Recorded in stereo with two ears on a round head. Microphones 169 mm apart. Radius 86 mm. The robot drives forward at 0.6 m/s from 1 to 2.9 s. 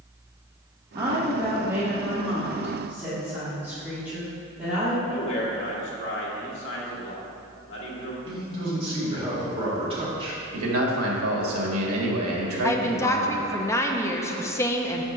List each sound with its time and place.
0.9 s a woman speaking: 20° right (ahead or behind), 1.1 m; by 5.0 s 10° right (ahead or behind), 2 m
5.1 s a man speaking: 70° left (ahead or behind), 1.7 m
8.3 s a man speaking: 30° right (ahead or behind), 2.5 m
10.5 s a man speaking: 80° right, 1.6 m
12.6 s a woman speaking: 15° left (ahead or behind), 0.5 m